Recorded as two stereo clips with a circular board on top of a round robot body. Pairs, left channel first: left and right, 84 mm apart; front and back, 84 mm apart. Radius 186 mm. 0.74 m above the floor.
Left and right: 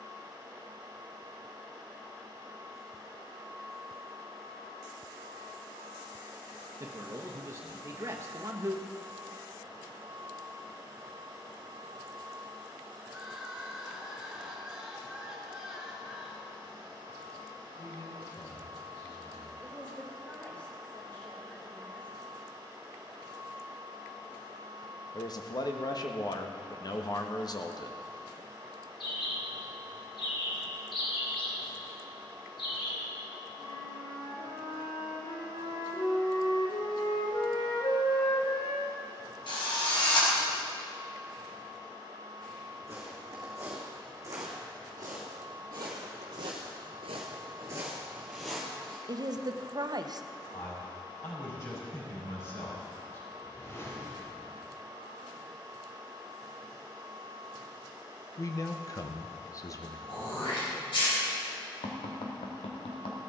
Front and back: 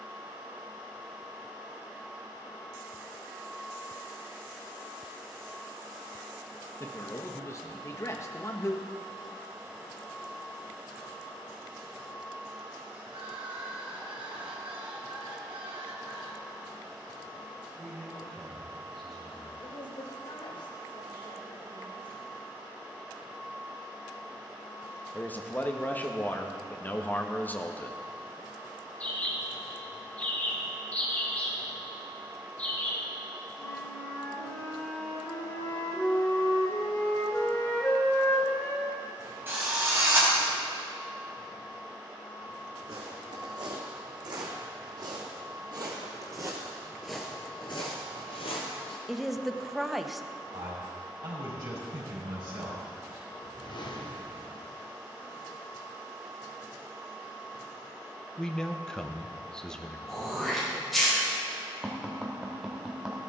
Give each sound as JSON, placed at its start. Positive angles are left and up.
{"t": 6.8, "sound": "a man speaking", "azimuth_deg": -40, "distance_m": 1.5}
{"t": 13.0, "sound": "crying", "azimuth_deg": -175, "distance_m": 2.0}
{"t": 17.8, "sound": "a man speaking", "azimuth_deg": 90, "distance_m": 6.5}
{"t": 19.6, "sound": "a woman speaking", "azimuth_deg": 20, "distance_m": 3.5}
{"t": 25.1, "sound": "a man speaking", "azimuth_deg": 65, "distance_m": 1.5}
{"t": 29.0, "sound": "a bird", "azimuth_deg": 75, "distance_m": 3.5}
{"t": 33.6, "sound": "a flute", "azimuth_deg": 65, "distance_m": 2.5}
{"t": 39.5, "sound": "a drill", "azimuth_deg": 115, "distance_m": 3.5}
{"t": 42.8, "sound": "footsteps", "azimuth_deg": -145, "distance_m": 3.5}
{"t": 49.1, "sound": "a woman speaking", "azimuth_deg": -90, "distance_m": 1.1}
{"t": 50.5, "sound": "a man speaking", "azimuth_deg": 150, "distance_m": 6.5}
{"t": 53.3, "sound": "a whoosh", "azimuth_deg": 30, "distance_m": 1.4}
{"t": 58.4, "sound": "a man speaking", "azimuth_deg": 80, "distance_m": 1.3}
{"t": 60.1, "sound": "throat clearing", "azimuth_deg": 90, "distance_m": 6.0}
{"t": 61.8, "sound": "tapping", "azimuth_deg": 95, "distance_m": 1.6}